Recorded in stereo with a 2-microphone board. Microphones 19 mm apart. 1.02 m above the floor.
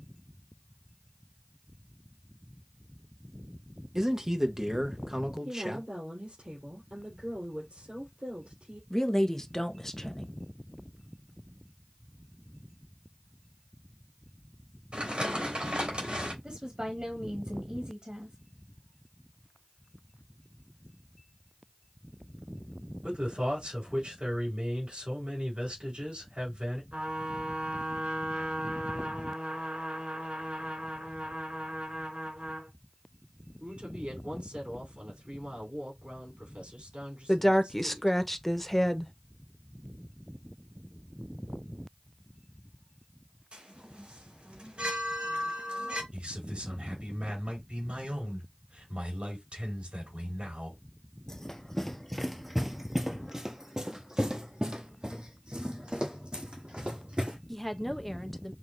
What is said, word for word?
Isn't he the dear, comical he chap? He had a bell on his table, and the girl who had so filled tea... Real ladies don't, Miss Channing. This was by no means an easy task. But the thoughts of which there remained so many vestiges have vanished. Rouletabille at once set off on a three-mile walk round Professor Stangerson's. The darky scratched his head. The case of this unhappy man might be my own. My life tends that way now. He had no errand to the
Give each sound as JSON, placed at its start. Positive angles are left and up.
{"t": 4.0, "sound": "a man speaking", "side_deg": -25, "distance_m": 1.0}
{"t": 5.5, "sound": "a woman speaking", "side_deg": -75, "distance_m": 3.5}
{"t": 8.9, "sound": "a woman speaking", "side_deg": 20, "distance_m": 0.9}
{"t": 14.9, "sound": "crumpling", "side_deg": -85, "distance_m": 3.0}
{"t": 16.4, "sound": "a woman speaking", "side_deg": -65, "distance_m": 1.2}
{"t": 23.0, "sound": "a man speaking", "side_deg": -65, "distance_m": 3.5}
{"t": 26.9, "sound": "a trumpet", "side_deg": -80, "distance_m": 3.0}
{"t": 33.6, "sound": "a woman speaking", "side_deg": -80, "distance_m": 3.5}
{"t": 37.3, "sound": "a woman speaking", "side_deg": 10, "distance_m": 0.6}
{"t": 43.5, "sound": "a chime", "side_deg": -70, "distance_m": 4.0}
{"t": 46.1, "sound": "a man speaking", "side_deg": -80, "distance_m": 4.0}
{"t": 51.3, "sound": "running footsteps", "side_deg": 25, "distance_m": 1.1}
{"t": 57.5, "sound": "a woman speaking", "side_deg": 10, "distance_m": 0.7}